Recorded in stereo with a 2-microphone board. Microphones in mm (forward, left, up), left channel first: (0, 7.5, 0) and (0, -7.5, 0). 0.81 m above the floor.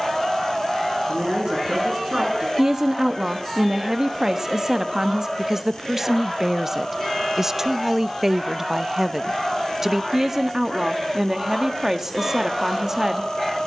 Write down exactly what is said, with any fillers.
He is an outlaw, and a heavy price is set upon his because the person who bears it is too highly favored by heaven. To be he is an outlaw, and a heavy price is set upon his head.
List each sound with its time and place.
1.1 s a man speaking: 50° right (ahead or behind), 9 m
2.6 s a woman speaking: 30° right (ahead or behind), 1.5 m
5.4 s a woman speaking: 25° right (ahead or behind), 0.7 m
10.1 s a woman speaking: 20° right (ahead or behind), 1.6 m